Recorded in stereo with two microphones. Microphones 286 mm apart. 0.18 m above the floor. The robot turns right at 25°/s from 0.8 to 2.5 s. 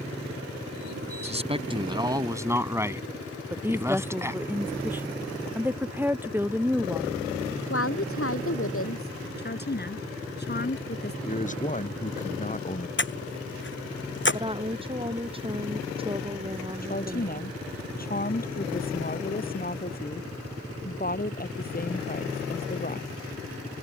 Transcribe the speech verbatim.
Suspecting that all was not right, but these vessels were insufficient, and they prepared to build a new one. While he tied the ribbons, Chartina, charmed with his... There is one who cannot omit. But Aunt Rachel only turned Turbo ring on Chartina, charmed with this marvelous novelty, bought it at the same price as the rest.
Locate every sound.
1.2 s a man speaking: 50° right; by 4.4 s 20° right
3.5 s a woman speaking: 5° right (ahead or behind)
7.7 s a woman speaking: 50° left (ahead or behind)
9.4 s a woman speaking: 35° left (ahead or behind)
11.2 s a man speaking: 25° left (ahead or behind)
13.0 s breathing: 40° left (ahead or behind)
14.3 s a woman speaking: 20° right (ahead or behind)
16.8 s a woman speaking: 30° left (ahead or behind)